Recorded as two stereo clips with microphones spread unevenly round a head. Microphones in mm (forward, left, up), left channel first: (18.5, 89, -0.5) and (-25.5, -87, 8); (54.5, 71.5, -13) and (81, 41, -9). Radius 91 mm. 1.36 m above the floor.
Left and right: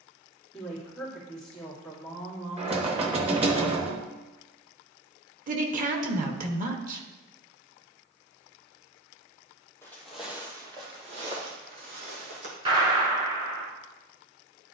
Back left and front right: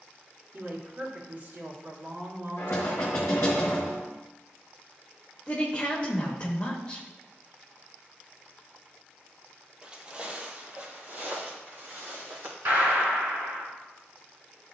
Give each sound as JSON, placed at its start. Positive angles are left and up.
{"t": 0.5, "sound": "a woman speaking", "azimuth_deg": -10, "distance_m": 2.5}
{"t": 2.6, "sound": "knocking", "azimuth_deg": -165, "distance_m": 0.9}
{"t": 5.5, "sound": "a woman speaking", "azimuth_deg": -150, "distance_m": 1.1}
{"t": 9.8, "sound": "footsteps", "azimuth_deg": 0, "distance_m": 1.7}
{"t": 12.7, "sound": "a gunshot", "azimuth_deg": -40, "distance_m": 1.8}